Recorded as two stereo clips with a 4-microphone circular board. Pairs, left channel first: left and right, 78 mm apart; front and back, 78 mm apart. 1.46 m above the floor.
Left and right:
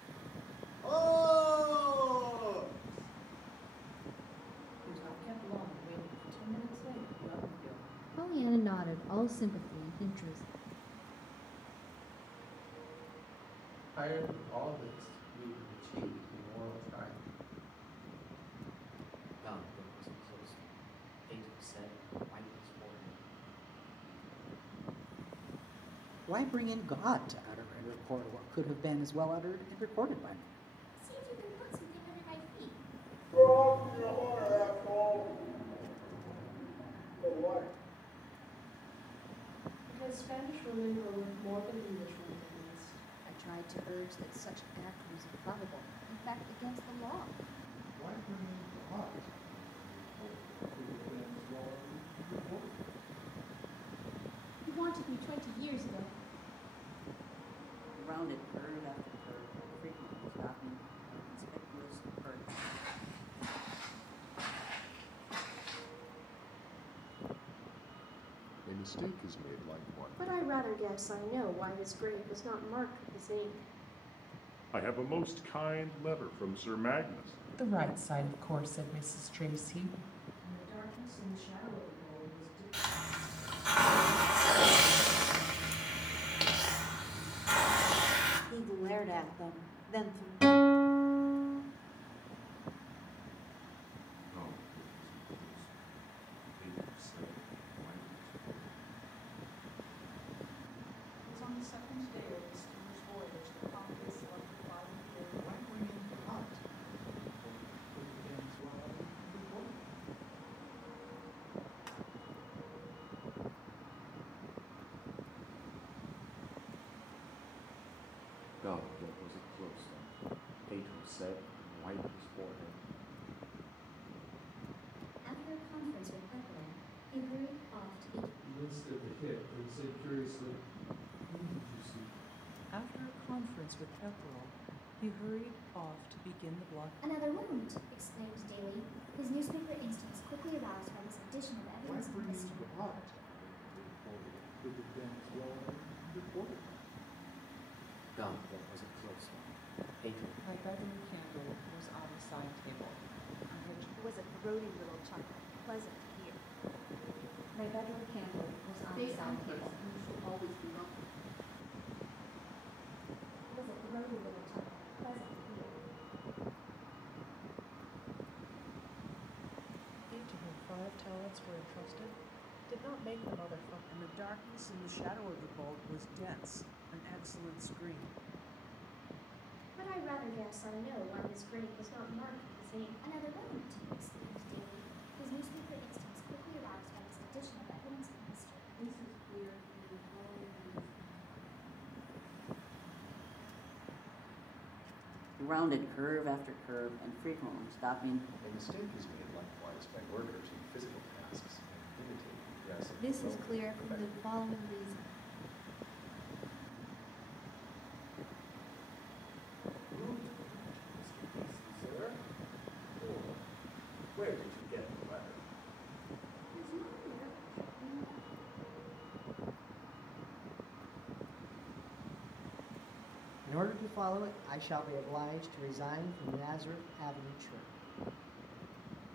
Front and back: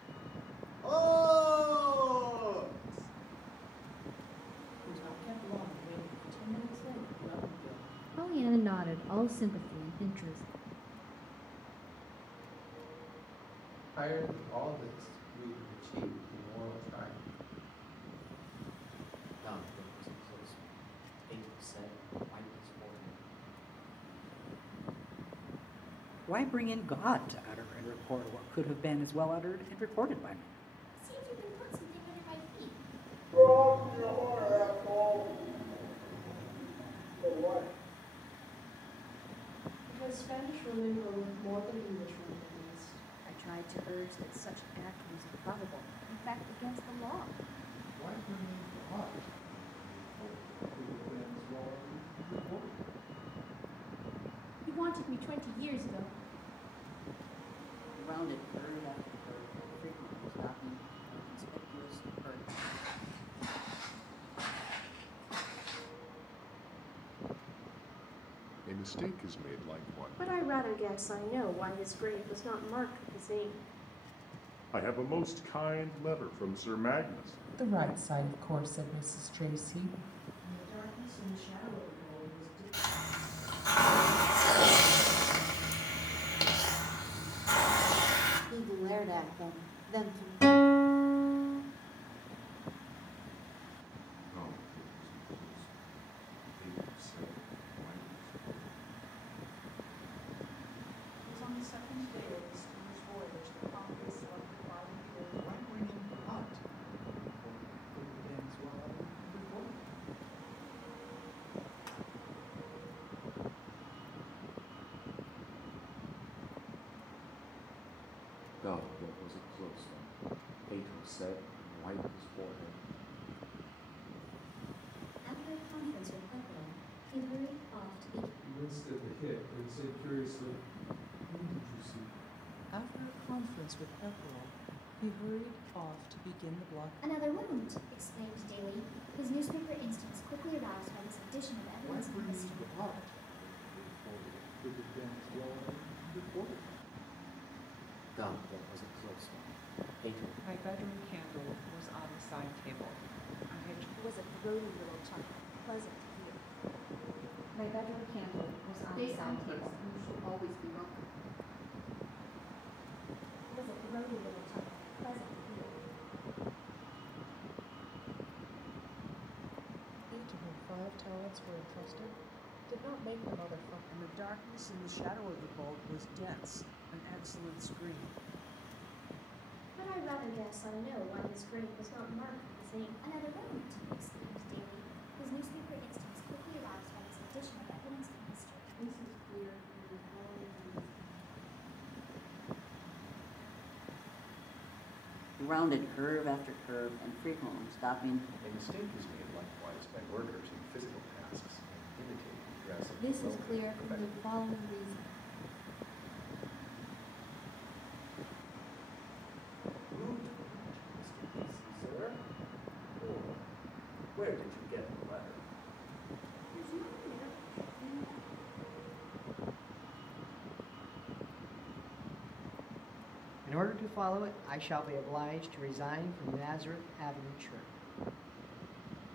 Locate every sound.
0.8 s a shout: 35° left, 3 m
2.9 s crumpling: 30° right, 1.7 m
4.9 s a woman speaking: 15° right, 3.5 m
8.2 s a woman speaking: 115° left, 0.5 m
14.0 s a man speaking: 30° right, 5 m
19.4 s a man speaking: 10° right, 4.5 m
26.3 s a man speaking: 65° right, 0.6 m
31.0 s a woman speaking: 40° left, 3 m
33.3 s a shout: 130° left, 1.0 m
39.9 s a woman speaking: 20° right, 3.5 m
43.2 s a woman speaking: 55° left, 1.2 m
48.0 s a man speaking: 45° right, 2.0 m
54.7 s a woman speaking: 60° left, 2.5 m
58.0 s a man speaking: 35° right, 1.2 m
62.5 s footsteps: 30° right, 3.5 m; by 65.9 s 10° right, 6 m
68.7 s a man speaking: 85° left, 0.5 m
70.2 s a woman speaking: 55° right, 0.9 m
74.7 s a man speaking: 30° left, 0.6 m
77.6 s a woman speaking: straight behind, 1.0 m
80.4 s a woman speaking: 35° right, 6.5 m
82.7 s a hiss: 10° right, 1.7 m
88.5 s a woman speaking: 145° left, 1.2 m
90.4 s a guitar: 15° right, 1.5 m
94.3 s a man speaking: 35° right, 5 m
101.2 s a woman speaking: 45° left, 3 m
105.4 s a man speaking: 10° right, 4.5 m
111.9 s crushing: 5° right, 3 m
118.6 s a man speaking: 25° right, 0.8 m
125.2 s a woman speaking: 20° right, 6.5 m
128.4 s a man speaking: 30° right, 4.5 m
132.7 s a woman speaking: 25° left, 0.8 m
137.0 s a woman speaking: 45° right, 3.5 m
141.8 s a man speaking: 40° left, 1.9 m
148.2 s a man speaking: 35° left, 1.9 m
150.4 s a woman speaking: 105° left, 1.0 m
154.0 s a woman speaking: 15° right, 0.7 m
157.5 s a woman speaking: 15° left, 2 m
158.9 s a woman speaking: 35° left, 1.8 m
163.5 s a woman speaking: 60° right, 1.3 m
170.1 s a woman speaking: straight behind, 0.9 m
173.9 s a woman speaking: 140° right, 0.7 m
179.8 s a woman speaking: 5° right, 4.5 m
183.0 s a woman speaking: 40° left, 2.5 m
188.7 s a woman speaking: 40° right, 4 m
195.4 s a man speaking: 45° right, 1.0 m
198.4 s a man speaking: 115° left, 1.9 m
203.0 s a woman speaking: 5° left, 1.5 m
209.9 s a man speaking: 25° left, 3.5 m
216.5 s a woman speaking: 50° right, 3 m
223.4 s a man speaking: 105° right, 0.8 m